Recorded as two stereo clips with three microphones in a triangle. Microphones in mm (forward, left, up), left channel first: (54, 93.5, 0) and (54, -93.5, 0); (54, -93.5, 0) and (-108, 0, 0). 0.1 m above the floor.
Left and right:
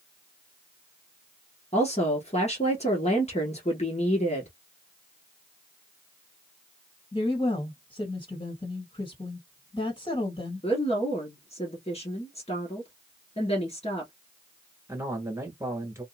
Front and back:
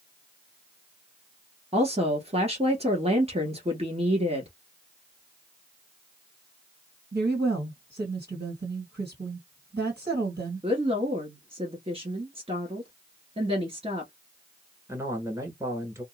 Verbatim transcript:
Also, flashlights or lanterns would be needed. Very well, said Mister Bethany crisply. That's settled then. Good Lord, said the fisherman, startled, and then he stopped. Anon the night following took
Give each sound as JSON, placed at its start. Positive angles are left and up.
{"t": 1.7, "sound": "a woman speaking", "azimuth_deg": 115, "distance_m": 1.6}
{"t": 7.1, "sound": "a woman speaking", "azimuth_deg": 145, "distance_m": 2.5}
{"t": 10.6, "sound": "a woman speaking", "azimuth_deg": 115, "distance_m": 1.5}
{"t": 14.9, "sound": "a man speaking", "azimuth_deg": -150, "distance_m": 1.3}